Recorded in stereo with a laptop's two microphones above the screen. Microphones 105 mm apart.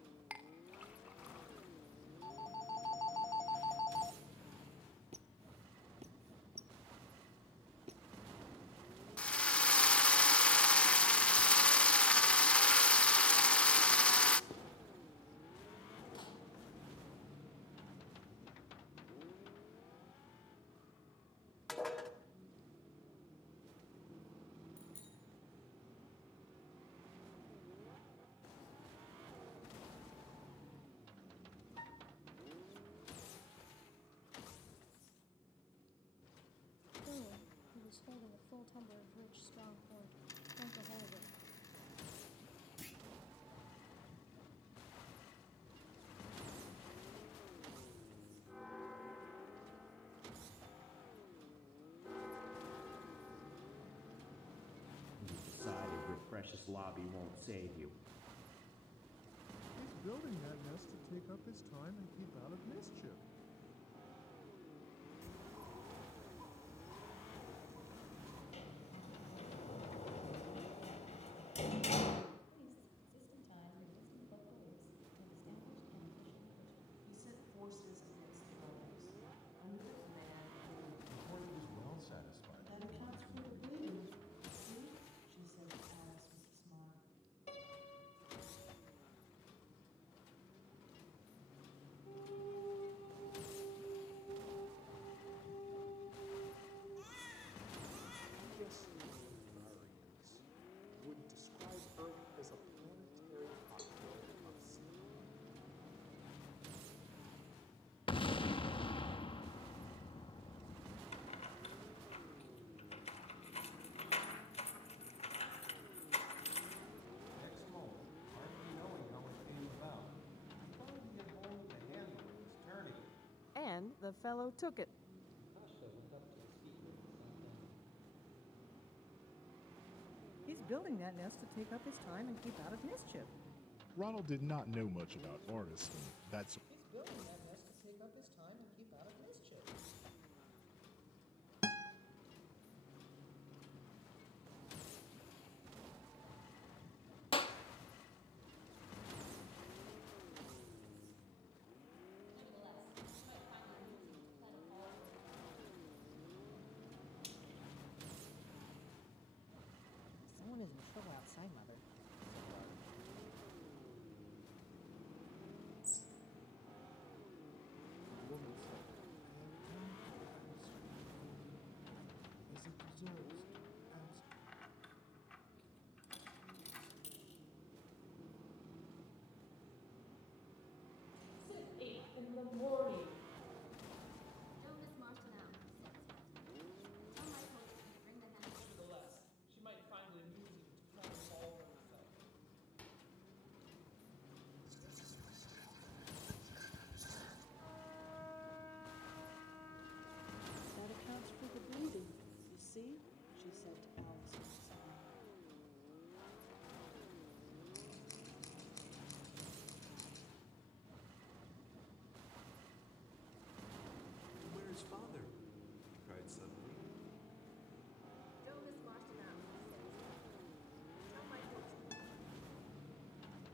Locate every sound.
0.3 s a clink: 10° right (ahead or behind), 3 m
2.2 s a phone ringing: 30° left (ahead or behind), 0.5 m
5.1 s a squeak: 70° right (ahead or behind), 0.5 m
9.2 s a drill: 10° left (ahead or behind), 0.5 m
14.5 s writing: 50° left (ahead or behind), 4.5 m
16.1 s a snare drum: 45° left (ahead or behind), 3 m
21.7 s dishes clattering: centre (ahead or behind), 1.6 m
24.8 s a bicycle bell: 80° left, 6.5 m
31.8 s a flute: 40° left (ahead or behind), 1.6 m
37.1 s a woman speaking: 50° left (ahead or behind), 3 m
40.3 s a dropped coin: 30° left (ahead or behind), 2.5 m
42.8 s a clunk: centre (ahead or behind), 2.5 m
48.5 s a bell: 5° right (ahead or behind), 3.5 m
55.2 s a man speaking: 20° right (ahead or behind), 3 m
59.8 s a man speaking: 25° left (ahead or behind), 0.5 m
65.2 s a bird: 25° right (ahead or behind), 2.5 m
68.5 s a sliding door: 75° left (ahead or behind), 3 m
72.3 s a woman speaking: 70° left (ahead or behind), 6 m
77.1 s a woman speaking: 35° right (ahead or behind), 7.5 m
81.1 s a man speaking: 40° left (ahead or behind), 5.5 m
82.7 s a woman speaking: 75° right (ahead or behind), 8 m
87.5 s a piano: 80° left, 4 m
92.0 s a flute: 85° left, 6.5 m
97.0 s a baby crying: centre (ahead or behind), 4.5 m
98.4 s a man speaking: 30° right (ahead or behind), 2.5 m
103.8 s a cowbell: 50° right (ahead or behind), 2 m
108.1 s an explosion: 50° left (ahead or behind), 1.0 m
111.1 s keys jangling: 75° left (ahead or behind), 3 m
117.4 s a man speaking: 30° left (ahead or behind), 9.5 m
123.5 s a woman speaking: 35° left (ahead or behind), 0.5 m
125.4 s a man speaking: 85° right, 3.5 m
130.5 s a man speaking: 15° right (ahead or behind), 1.6 m
134.0 s a man speaking: 10° right (ahead or behind), 0.9 m
136.7 s a man speaking: 55° right (ahead or behind), 6.5 m
141.6 s a guitar: 25° right (ahead or behind), 0.9 m
147.3 s a clap: 55° left (ahead or behind), 1.8 m
152.3 s a woman speaking: 55° right (ahead or behind), 8 m
157.2 s frying: 65° right (ahead or behind), 2 m
160.3 s a man speaking: 60° left (ahead or behind), 1.0 m
165.8 s a bird: 30° right (ahead or behind), 1.1 m
168.1 s a man speaking: 40° left (ahead or behind), 1.8 m
174.3 s keys jangling: 5° left (ahead or behind), 2.0 m
176.0 s a dropped coin: 75° left (ahead or behind), 3.5 m
181.2 s a woman speaking: 55° left (ahead or behind), 6.5 m
184.6 s a woman speaking: 30° right (ahead or behind), 8 m
188.6 s a woman speaking: 60° right (ahead or behind), 6 m
192.8 s a microwave: 15° left (ahead or behind), 2.5 m
194.7 s whispering: 35° right (ahead or behind), 1.0 m
197.6 s a trumpet: 20° left (ahead or behind), 5 m
200.8 s a woman speaking: 85° left, 2 m
204.0 s a cupboard door: 70° left (ahead or behind), 2.5 m
207.7 s scissors: 30° left (ahead or behind), 9 m
214.4 s a man speaking: centre (ahead or behind), 4 m
218.4 s a woman speaking: 25° right (ahead or behind), 5 m
221.9 s a guitar: 20° left (ahead or behind), 1.1 m